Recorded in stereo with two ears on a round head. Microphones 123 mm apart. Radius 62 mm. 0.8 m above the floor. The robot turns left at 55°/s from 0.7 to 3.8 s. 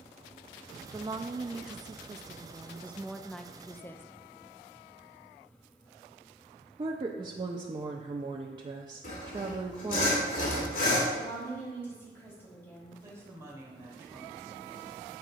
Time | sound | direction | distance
0.9 | a woman speaking | 55° right | 0.5 m
6.8 | a woman speaking | 35° right (ahead or behind) | 0.7 m
9.0 | sawing | 65° left (ahead or behind) | 2.5 m
11.1 | a woman speaking | 20° left (ahead or behind) | 4 m
13.0 | a woman speaking | 20° right (ahead or behind) | 2.5 m